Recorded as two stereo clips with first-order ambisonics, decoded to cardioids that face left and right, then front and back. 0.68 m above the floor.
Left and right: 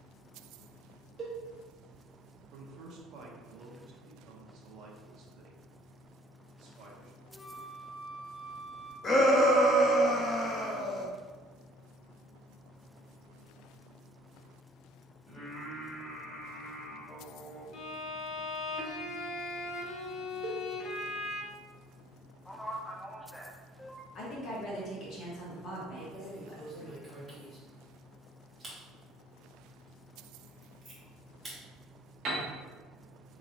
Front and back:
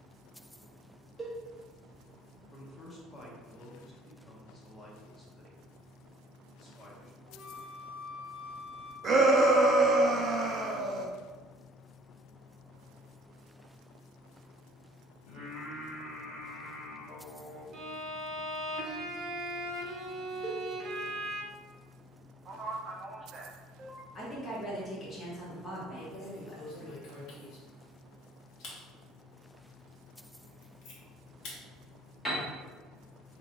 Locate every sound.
1.2 s a cowbell: 110° right, 0.7 m
2.5 s a man speaking: 75° right, 0.7 m
7.3 s a flute: 15° left, 0.9 m
9.0 s a shout: 135° left, 0.6 m
15.3 s singing: 25° left, 1.4 m
17.7 s a violin: 125° left, 0.6 m
20.4 s a cowbell: 75° right, 0.8 m
22.4 s a man speaking: 160° left, 0.5 m
24.1 s a woman speaking: 65° left, 1.0 m
26.0 s keys jangling: 10° right, 1.0 m
32.2 s a piano: 70° right, 1.1 m